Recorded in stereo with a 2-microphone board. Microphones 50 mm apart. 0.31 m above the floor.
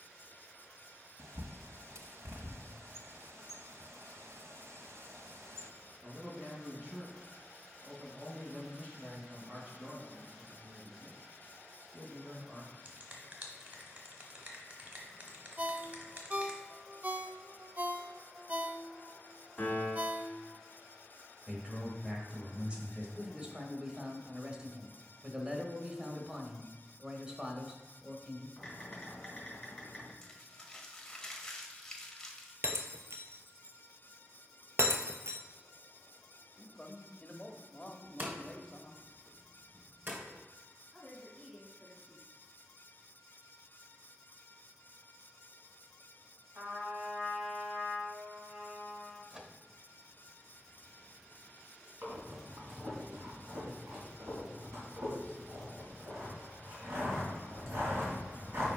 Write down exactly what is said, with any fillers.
A little Gathering Church, open only when missionaries from Arch North. We'll be learning Arch. They drove back to Winston Fisk. This crime will be found on arresting him, for the letter will be found upon him, or in his father's, or in his... In a boat, long, long way somehow. Others are eating for the feast.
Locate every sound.
1.2 s a bird: 70° right (ahead or behind), 0.6 m
6.0 s a man speaking: 35° right (ahead or behind), 2.5 m
12.8 s a finger snap: 40° right (ahead or behind), 1.4 m
15.6 s a ringtone: 30° right (ahead or behind), 0.5 m
19.6 s a piano: 20° left (ahead or behind), 1.8 m
21.5 s a man speaking: 20° right (ahead or behind), 1.7 m
23.2 s a man speaking: 20° right (ahead or behind), 1.0 m
28.6 s typing on a keyboard: 15° left (ahead or behind), 3 m
30.2 s crumpling: 10° left (ahead or behind), 1.0 m
32.6 s breaking glass: 70° right (ahead or behind), 0.6 m
36.6 s a man speaking: 20° left (ahead or behind), 0.9 m
38.2 s hammering: 40° right (ahead or behind), 1.8 m
40.9 s a woman speaking: 10° right (ahead or behind), 2.5 m
46.5 s a trumpet: 60° right (ahead or behind), 2 m
49.3 s a microwave: 15° right (ahead or behind), 0.7 m
52.0 s breathing: 55° right (ahead or behind), 2.5 m